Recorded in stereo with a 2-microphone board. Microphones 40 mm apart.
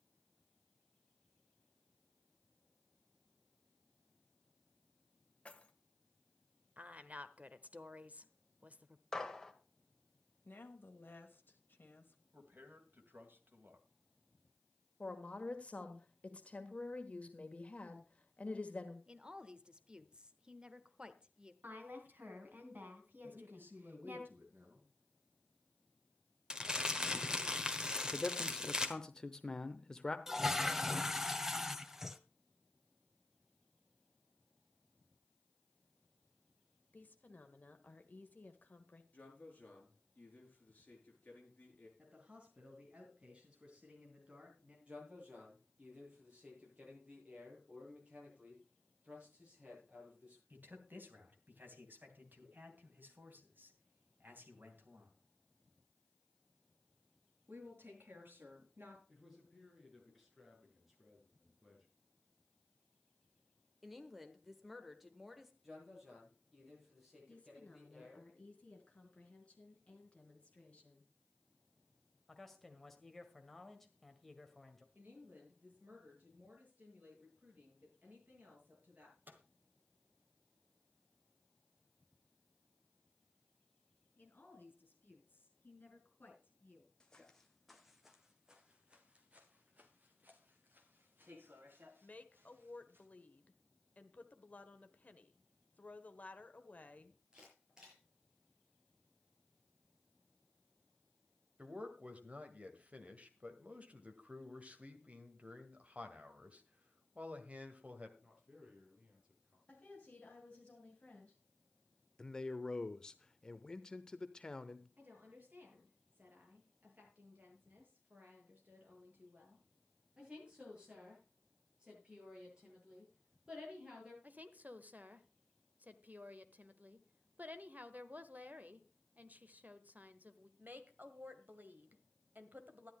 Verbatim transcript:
I'm not good at stories. What's the... Now the last chance. Prepare to trust to luck. For a moderate sum, its temporary use may be had, and it is then... In all these disputes, he never quite... You. I left her and Bath yesterday. You can see my way never... to it now. The difference that constitutes man is rap... These phenomena are easy of comprehension. Jean Valjean, either for the sake of getting the... At the hospital, the outpatients were sitting in the dark... Jean Valjean, either for the sake of getting the air or mechanically, thrust his head out of this... He took this route because he expected to add to his forces as he went along. We will take care, sir. Not... It was a period of extravagance rather than pleasure. In England, this murder did more to... Jean Valjean, either for the sake These of getting the air... are easy of comprehension and demonstration. Augustine was eager for knowledge and eager for enjoyment. In England, this murder did more to stimulate recruiting than anything else up to that. In all these disputes, he never quite yielded. Yeah. Take Clarissa. Make a wart bleed and put the blood on a penny. Throw the latter away. The work was not yet finished, but most of the crew were sleeping during the hot hours, while a handful had not very early answered the call. I fancied I was his only friend. And they arose and went into the town and... I don't understand, said I, affecting denseness, for I understood only too well. I think so, sir, said Peoria timidly. But anyhow, there... I think so, sir, said Peoria timidly. But anyhow, there was Larry, and she showed signs of... Make a wart bleed, and put the blood...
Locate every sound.
5.5 s keys jangling: 30° left (ahead or behind), 1.1 m
6.8 s a woman speaking: 40° right (ahead or behind), 0.9 m
9.1 s a gunshot: 10° left (ahead or behind), 1.4 m
10.4 s a woman speaking: 55° left (ahead or behind), 1.7 m
12.3 s a man speaking: 60° right (ahead or behind), 2 m
15.0 s a woman speaking: 30° left (ahead or behind), 1.7 m
19.1 s a woman speaking: 25° right (ahead or behind), 1.0 m
21.6 s a woman speaking: 45° right (ahead or behind), 3 m
23.2 s a man speaking: 55° right (ahead or behind), 3 m
26.5 s crumpling: 20° right (ahead or behind), 1.2 m
28.0 s a man speaking: 15° left (ahead or behind), 0.8 m
30.3 s a toilet flushing: 15° right (ahead or behind), 0.8 m
36.9 s a woman speaking: 45° left (ahead or behind), 1.5 m
39.1 s a man speaking: 40° left (ahead or behind), 6 m
42.0 s a man speaking: 25° right (ahead or behind), 3 m
44.9 s a man speaking: 25° right (ahead or behind), 9 m
50.5 s a man speaking: 50° right (ahead or behind), 3 m
57.5 s a woman speaking: 55° right (ahead or behind), 5 m
59.1 s a man speaking: centre (ahead or behind), 7 m
63.8 s a woman speaking: 5° right (ahead or behind), 1.3 m
65.6 s a man speaking: centre (ahead or behind), 9.5 m
67.3 s a woman speaking: 35° left (ahead or behind), 4 m
72.3 s a man speaking: 10° left (ahead or behind), 1.8 m
75.0 s a woman speaking: 40° right (ahead or behind), 8.5 m
79.3 s a microwave: 50° right (ahead or behind), 1.7 m
84.2 s a woman speaking: 55° left (ahead or behind), 5 m
87.0 s footsteps: 25° left (ahead or behind), 1.4 m; by 93.0 s 55° right (ahead or behind), 4 m
92.0 s a woman speaking: 40° left (ahead or behind), 1.3 m
97.3 s a camera shutter: 15° right (ahead or behind), 7 m
101.6 s a man speaking: 35° right (ahead or behind), 1.8 m
108.2 s a man speaking: 20° right (ahead or behind), 6.5 m
109.7 s a woman speaking: 30° left (ahead or behind), 3 m
112.2 s a man speaking: 20° left (ahead or behind), 0.8 m
115.0 s a woman speaking: 40° right (ahead or behind), 7 m
120.2 s a woman speaking: 20° right (ahead or behind), 9 m
124.2 s a woman speaking: 45° right (ahead or behind), 1.1 m
130.6 s a woman speaking: 50° right (ahead or behind), 1.7 m